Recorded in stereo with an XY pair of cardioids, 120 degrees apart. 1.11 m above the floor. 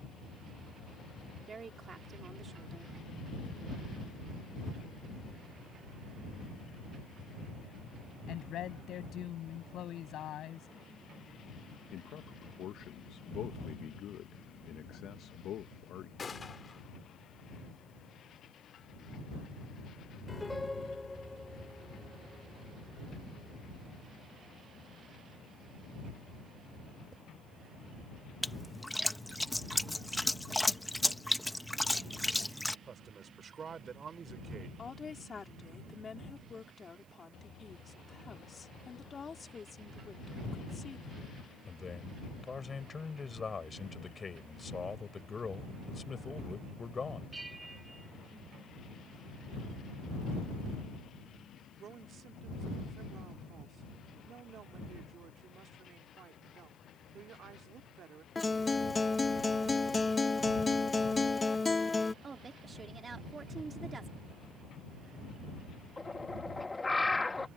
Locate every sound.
1.5 s a woman speaking: 35° right
8.3 s a woman speaking: 60° left
11.9 s a man speaking: 60° left
16.2 s a gunshot: 25° left
20.3 s a piano: 10° left
27.1 s a drawer: 15° right
28.4 s a splash: straight ahead
32.9 s a man speaking: 40° right
34.8 s a woman speaking: 25° left
41.7 s a man speaking: 25° left
47.3 s a bell: 20° right
51.8 s a woman speaking: 60° right
58.4 s a guitar: 15° left
62.2 s a woman speaking: 35° right
66.0 s a bird: 10° left